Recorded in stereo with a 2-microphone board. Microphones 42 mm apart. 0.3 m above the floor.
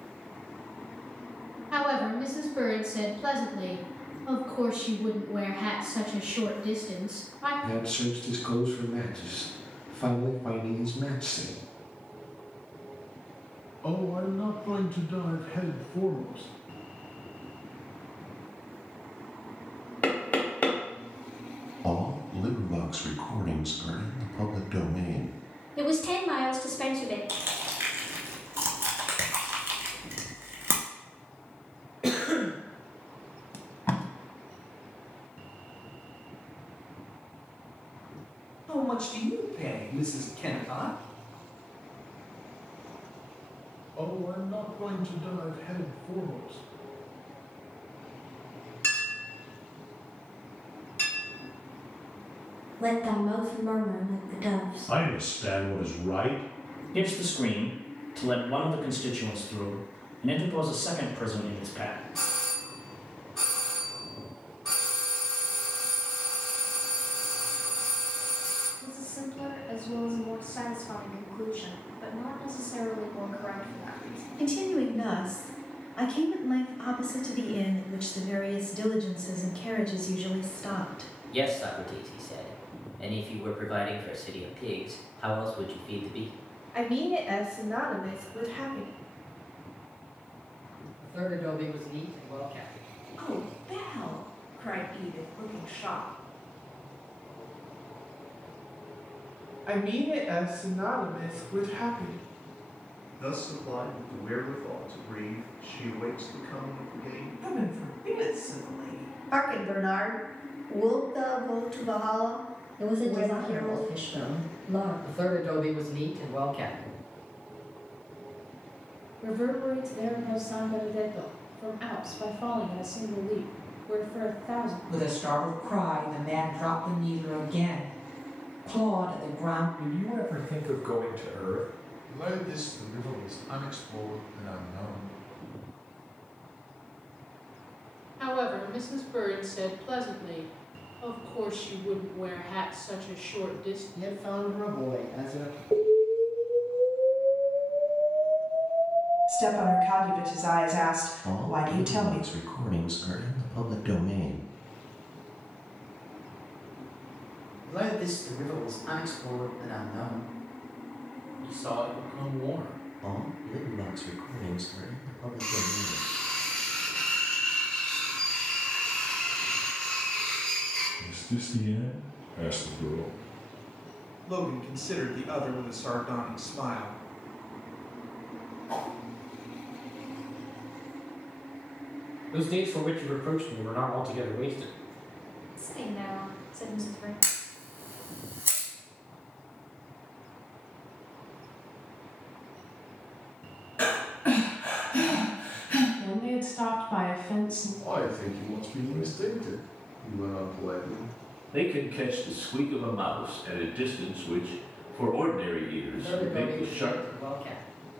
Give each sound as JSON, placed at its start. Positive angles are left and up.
{"t": 1.7, "sound": "a woman speaking", "side_deg": -25, "distance_m": 1.4}
{"t": 7.6, "sound": "a man speaking", "side_deg": 20, "distance_m": 1.3}
{"t": 13.8, "sound": "a man speaking", "side_deg": 35, "distance_m": 2.0}
{"t": 20.0, "sound": "knocking", "side_deg": 45, "distance_m": 0.9}
{"t": 21.8, "sound": "a man speaking", "side_deg": 0, "distance_m": 1.1}
{"t": 25.8, "sound": "a woman speaking", "side_deg": 15, "distance_m": 0.9}
{"t": 27.3, "sound": "crushing", "side_deg": -80, "distance_m": 0.8}
{"t": 32.0, "sound": "a cough", "side_deg": -15, "distance_m": 1.2}
{"t": 33.5, "sound": "tape being pulled", "side_deg": 60, "distance_m": 0.5}
{"t": 38.7, "sound": "a man speaking", "side_deg": 25, "distance_m": 1.0}
{"t": 44.0, "sound": "a man speaking", "side_deg": 20, "distance_m": 1.2}
{"t": 48.8, "sound": "a clink", "side_deg": 60, "distance_m": 2.0}
{"t": 52.8, "sound": "a woman speaking", "side_deg": -50, "distance_m": 1.8}
{"t": 54.9, "sound": "a man speaking", "side_deg": 25, "distance_m": 1.4}
{"t": 56.9, "sound": "a man speaking", "side_deg": 10, "distance_m": 1.1}
{"t": 62.1, "sound": "a doorbell", "side_deg": 10, "distance_m": 1.4}
{"t": 68.8, "sound": "a woman speaking", "side_deg": 45, "distance_m": 1.8}
{"t": 74.4, "sound": "a woman speaking", "side_deg": 25, "distance_m": 1.0}
{"t": 81.3, "sound": "a man speaking", "side_deg": 5, "distance_m": 1.3}
{"t": 86.7, "sound": "a woman speaking", "side_deg": -25, "distance_m": 0.9}
{"t": 91.0, "sound": "a man speaking", "side_deg": -50, "distance_m": 2.0}
{"t": 93.2, "sound": "a woman speaking", "side_deg": 30, "distance_m": 1.4}
{"t": 99.7, "sound": "a woman speaking", "side_deg": -25, "distance_m": 1.4}
{"t": 103.2, "sound": "a man speaking", "side_deg": 50, "distance_m": 2.0}
{"t": 107.4, "sound": "a woman speaking", "side_deg": -25, "distance_m": 1.8}
{"t": 109.3, "sound": "a woman speaking", "side_deg": 10, "distance_m": 1.3}
{"t": 112.8, "sound": "a woman speaking", "side_deg": -30, "distance_m": 1.0}
{"t": 115.0, "sound": "a man speaking", "side_deg": 5, "distance_m": 1.1}
{"t": 119.2, "sound": "a woman speaking", "side_deg": -15, "distance_m": 1.1}
{"t": 124.9, "sound": "a woman speaking", "side_deg": -10, "distance_m": 1.3}
{"t": 129.8, "sound": "a man speaking", "side_deg": -45, "distance_m": 1.5}
{"t": 132.1, "sound": "a man speaking", "side_deg": -25, "distance_m": 1.3}
{"t": 138.2, "sound": "a woman speaking", "side_deg": 15, "distance_m": 0.9}
{"t": 143.9, "sound": "a man speaking", "side_deg": 10, "distance_m": 1.1}
{"t": 145.7, "sound": "an explosion", "side_deg": -30, "distance_m": 1.4}
{"t": 149.3, "sound": "a woman speaking", "side_deg": -25, "distance_m": 1.2}
{"t": 151.2, "sound": "a man speaking", "side_deg": 20, "distance_m": 1.4}
{"t": 157.7, "sound": "a man speaking", "side_deg": 20, "distance_m": 1.0}
{"t": 161.4, "sound": "a man speaking", "side_deg": -45, "distance_m": 1.4}
{"t": 163.0, "sound": "a man speaking", "side_deg": 10, "distance_m": 1.1}
{"t": 165.4, "sound": "cutlery clinking", "side_deg": 20, "distance_m": 0.8}
{"t": 171.0, "sound": "a man speaking", "side_deg": 50, "distance_m": 2.0}
{"t": 174.3, "sound": "a man speaking", "side_deg": -5, "distance_m": 0.9}
{"t": 178.7, "sound": "a whoosh", "side_deg": 45, "distance_m": 1.6}
{"t": 182.3, "sound": "a man speaking", "side_deg": -20, "distance_m": 1.2}
{"t": 185.6, "sound": "a woman speaking", "side_deg": 20, "distance_m": 0.9}
{"t": 187.2, "sound": "a camera shutter", "side_deg": -70, "distance_m": 0.8}
{"t": 193.8, "sound": "breathing", "side_deg": 45, "distance_m": 1.6}
{"t": 196.0, "sound": "a woman speaking", "side_deg": 35, "distance_m": 1.3}
{"t": 197.8, "sound": "a man speaking", "side_deg": 35, "distance_m": 1.0}
{"t": 201.5, "sound": "a man speaking", "side_deg": -45, "distance_m": 2.0}
{"t": 205.9, "sound": "a man speaking", "side_deg": 35, "distance_m": 1.3}